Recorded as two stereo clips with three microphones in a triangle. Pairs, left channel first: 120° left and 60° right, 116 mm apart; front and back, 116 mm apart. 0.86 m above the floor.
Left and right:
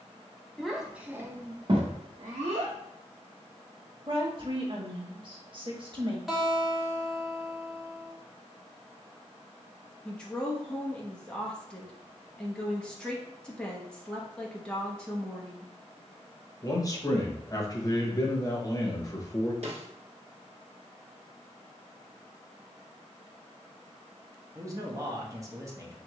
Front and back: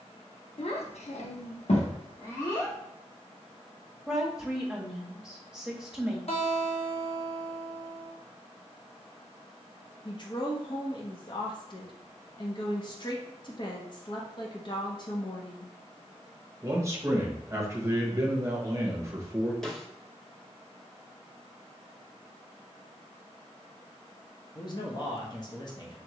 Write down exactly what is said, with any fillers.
Fry three onions, six tomatoes. He drove home exhausted, and going straight to bed, slept like a dog till morning. One spring, after they had been in that land for four years, there was no law against listening.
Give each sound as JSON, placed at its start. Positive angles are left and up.
{"t": 0.6, "sound": "a child speaking", "azimuth_deg": 30, "distance_m": 0.9}
{"t": 4.1, "sound": "a woman speaking", "azimuth_deg": -100, "distance_m": 1.2}
{"t": 6.3, "sound": "a guitar", "azimuth_deg": 30, "distance_m": 1.0}
{"t": 10.1, "sound": "a woman speaking", "azimuth_deg": 40, "distance_m": 0.9}
{"t": 16.6, "sound": "a man speaking", "azimuth_deg": 145, "distance_m": 1.1}
{"t": 19.6, "sound": "a snare drum", "azimuth_deg": -90, "distance_m": 0.9}
{"t": 24.6, "sound": "a man speaking", "azimuth_deg": -20, "distance_m": 1.0}